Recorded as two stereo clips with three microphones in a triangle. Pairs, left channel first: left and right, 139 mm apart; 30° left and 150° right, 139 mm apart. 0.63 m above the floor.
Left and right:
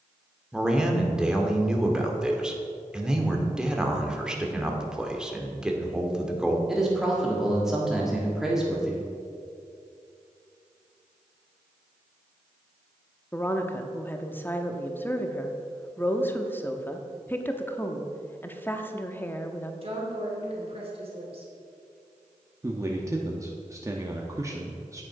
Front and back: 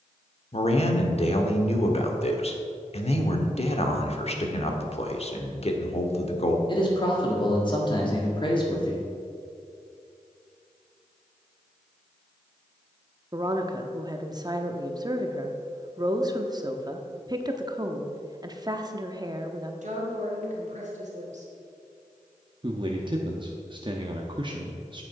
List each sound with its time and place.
0.5 s a man speaking: 5° right, 1.2 m
6.7 s a man speaking: 5° right, 1.6 m
13.3 s a woman speaking: 160° left, 0.8 m
19.8 s a woman speaking: 130° right, 2.5 m
22.6 s a man speaking: 140° right, 0.8 m